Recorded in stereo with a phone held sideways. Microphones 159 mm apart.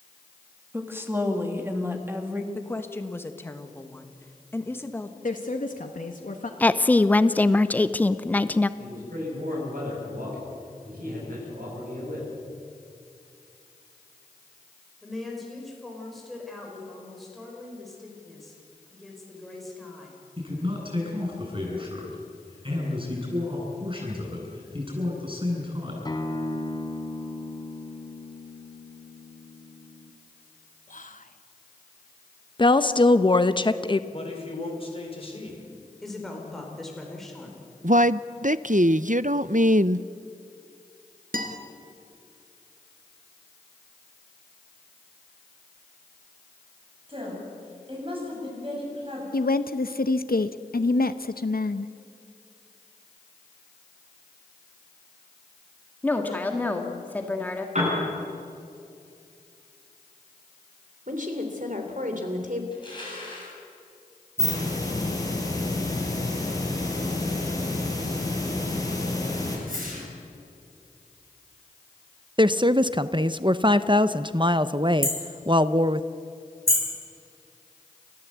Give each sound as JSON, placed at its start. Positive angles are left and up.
{"t": 0.7, "sound": "a woman speaking", "side_deg": -15, "distance_m": 2.5}
{"t": 2.5, "sound": "a woman speaking", "side_deg": 15, "distance_m": 1.5}
{"t": 5.2, "sound": "a woman speaking", "side_deg": 60, "distance_m": 1.5}
{"t": 6.6, "sound": "a woman speaking", "side_deg": 10, "distance_m": 0.7}
{"t": 8.8, "sound": "a man speaking", "side_deg": -65, "distance_m": 9.0}
{"t": 15.0, "sound": "a woman speaking", "side_deg": 0, "distance_m": 5.5}
{"t": 20.4, "sound": "a man speaking", "side_deg": -35, "distance_m": 8.5}
{"t": 26.1, "sound": "a guitar", "side_deg": 25, "distance_m": 1.7}
{"t": 30.9, "sound": "whispering", "side_deg": 60, "distance_m": 1.2}
{"t": 32.6, "sound": "a woman speaking", "side_deg": 30, "distance_m": 0.9}
{"t": 34.1, "sound": "a man speaking", "side_deg": 40, "distance_m": 4.5}
{"t": 36.0, "sound": "a woman speaking", "side_deg": 0, "distance_m": 4.5}
{"t": 37.8, "sound": "a woman speaking", "side_deg": -55, "distance_m": 0.5}
{"t": 41.3, "sound": "a guitar", "side_deg": -70, "distance_m": 2.5}
{"t": 47.1, "sound": "a woman speaking", "side_deg": -35, "distance_m": 8.0}
{"t": 49.3, "sound": "a woman speaking", "side_deg": 75, "distance_m": 0.8}
{"t": 56.0, "sound": "a woman speaking", "side_deg": 10, "distance_m": 1.7}
{"t": 57.8, "sound": "a piano", "side_deg": -50, "distance_m": 9.5}
{"t": 61.1, "sound": "a woman speaking", "side_deg": -60, "distance_m": 3.0}
{"t": 62.7, "sound": "crushing", "side_deg": 30, "distance_m": 7.5}
{"t": 64.4, "sound": "a hiss", "side_deg": 20, "distance_m": 5.0}
{"t": 69.7, "sound": "a whoosh", "side_deg": -70, "distance_m": 5.5}
{"t": 72.4, "sound": "a woman speaking", "side_deg": -30, "distance_m": 0.5}
{"t": 75.0, "sound": "hammering", "side_deg": -80, "distance_m": 5.5}